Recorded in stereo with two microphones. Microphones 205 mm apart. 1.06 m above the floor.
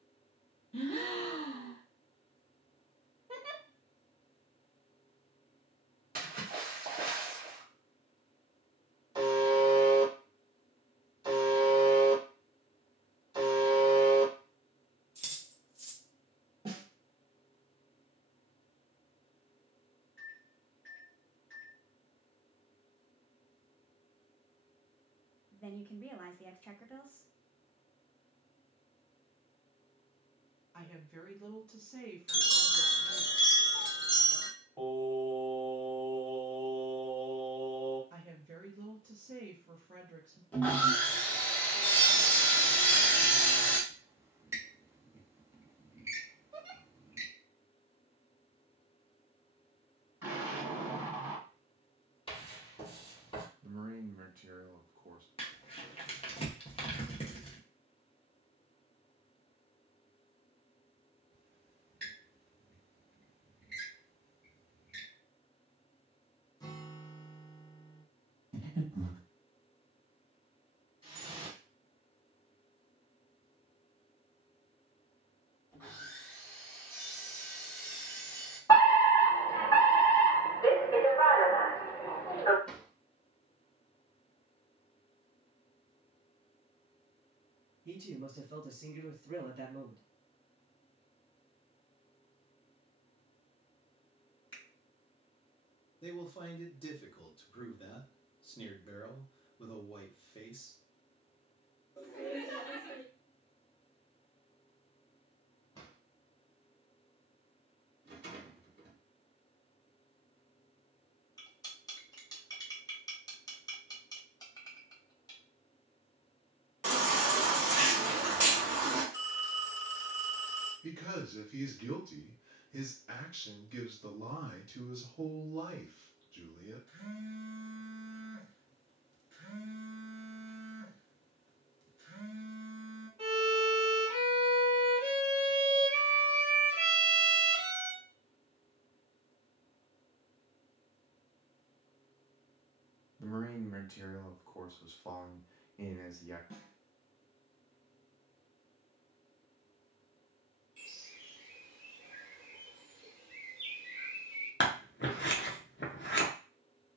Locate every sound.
0.7 s a gasp: 30° left (ahead or behind), 0.5 m
3.3 s a giggle: 30° right (ahead or behind), 0.7 m
6.2 s a splash: 45° right (ahead or behind), 0.9 m
9.2 s a buzzer: 20° right (ahead or behind), 1.0 m
15.2 s keys jangling: 35° right (ahead or behind), 0.8 m
16.6 s a snare drum: 25° right (ahead or behind), 1.4 m
20.2 s a microwave: 70° left (ahead or behind), 0.7 m
25.5 s a woman speaking: 10° left (ahead or behind), 0.6 m
30.7 s a woman speaking: 5° left (ahead or behind), 0.7 m
32.3 s a chime: 60° left (ahead or behind), 0.8 m
34.8 s singing: 15° right (ahead or behind), 1.3 m
38.1 s a woman speaking: 35° right (ahead or behind), 0.7 m
40.5 s sawing: 10° left (ahead or behind), 0.7 m
43.9 s a squeak: 15° right (ahead or behind), 0.5 m
46.5 s a giggle: 25° right (ahead or behind), 0.6 m
50.2 s an explosion: 15° right (ahead or behind), 1.5 m
52.3 s writing: 30° left (ahead or behind), 1.3 m
53.6 s a man speaking: 45° right (ahead or behind), 0.5 m
55.4 s crumpling: 30° left (ahead or behind), 0.7 m
61.3 s a squeak: 55° right (ahead or behind), 1.0 m
66.6 s a guitar: 20° left (ahead or behind), 0.5 m
68.5 s breathing: 25° right (ahead or behind), 1.0 m
71.0 s dripping: 30° right (ahead or behind), 1.4 m
75.7 s sawing: 10° left (ahead or behind), 1.2 m
78.7 s a fire alarm: 20° left (ahead or behind), 1.3 m
82.7 s a drawer: 5° left (ahead or behind), 0.7 m
87.8 s a man speaking: 55° right (ahead or behind), 1.4 m
94.5 s a finger snap: 25° right (ahead or behind), 1.4 m
96.0 s a man speaking: 25° left (ahead or behind), 0.8 m
102.0 s laughter: 15° left (ahead or behind), 0.7 m
105.8 s a drawer: 20° left (ahead or behind), 1.2 m
108.0 s a rattle: 60° right (ahead or behind), 1.1 m
111.4 s cutlery clinking: 20° left (ahead or behind), 0.9 m
116.8 s a baby crying: 35° right (ahead or behind), 1.0 m
119.1 s a phone ringing: 15° right (ahead or behind), 0.7 m
120.8 s a man speaking: 55° right (ahead or behind), 1.2 m
126.9 s a phone buzzing: 70° right (ahead or behind), 0.7 m
133.2 s a violin: 30° right (ahead or behind), 1.2 m
143.2 s a man speaking: 15° left (ahead or behind), 0.7 m
146.5 s a snare drum: 40° left (ahead or behind), 1.4 m
150.8 s a bird: 40° right (ahead or behind), 1.0 m
154.6 s scissors: 60° left (ahead or behind), 0.5 m